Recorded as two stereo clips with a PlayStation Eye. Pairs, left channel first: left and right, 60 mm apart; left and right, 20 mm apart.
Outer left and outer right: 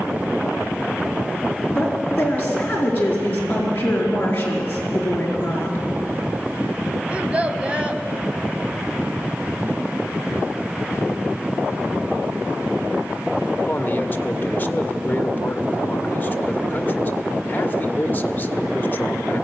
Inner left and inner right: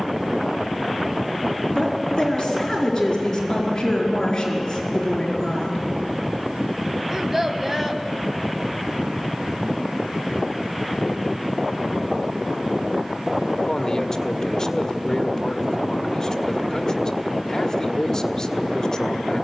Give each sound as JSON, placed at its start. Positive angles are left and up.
{"t": 1.7, "sound": "a woman speaking", "side_deg": 30, "distance_m": 5.0}
{"t": 7.1, "sound": "a child speaking", "side_deg": -20, "distance_m": 1.7}
{"t": 13.6, "sound": "a man speaking", "side_deg": 30, "distance_m": 1.1}